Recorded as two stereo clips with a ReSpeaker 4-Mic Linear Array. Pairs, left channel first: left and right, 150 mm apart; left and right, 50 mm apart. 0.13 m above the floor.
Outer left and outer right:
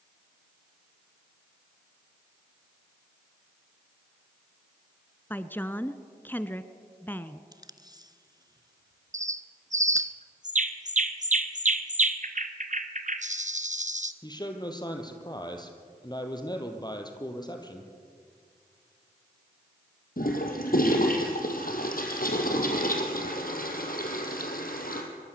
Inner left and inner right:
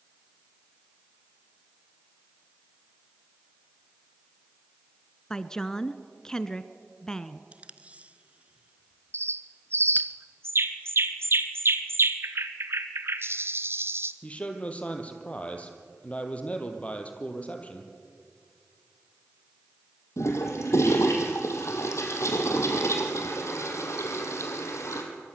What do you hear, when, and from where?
5.3 s a woman speaking: 15° left (ahead or behind), 1.2 m
7.5 s tape being pulled: 25° right (ahead or behind), 1.1 m
9.1 s a bird: 55° right (ahead or behind), 1.1 m
14.2 s a man speaking: 25° left (ahead or behind), 3 m
20.2 s a toilet flushing: 70° left (ahead or behind), 3.5 m